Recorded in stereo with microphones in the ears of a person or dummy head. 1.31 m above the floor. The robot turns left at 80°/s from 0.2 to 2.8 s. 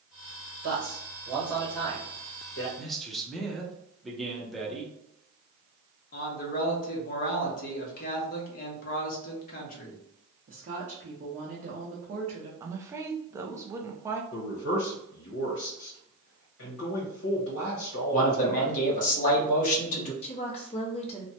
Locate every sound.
0.6 s a man speaking: 55° right (ahead or behind), 1.2 m; by 2.7 s 70° left (ahead or behind), 1.2 m
2.8 s a man speaking: 5° left (ahead or behind), 0.7 m; by 4.9 s centre (ahead or behind), 0.7 m
6.1 s a man speaking: 45° left (ahead or behind), 1.1 m
10.5 s a woman speaking: 40° right (ahead or behind), 0.9 m
12.6 s a woman speaking: 15° right (ahead or behind), 0.5 m
14.3 s a man speaking: 70° left (ahead or behind), 1.1 m
18.1 s a man speaking: 45° left (ahead or behind), 1.1 m
20.2 s a woman speaking: 35° left (ahead or behind), 1.1 m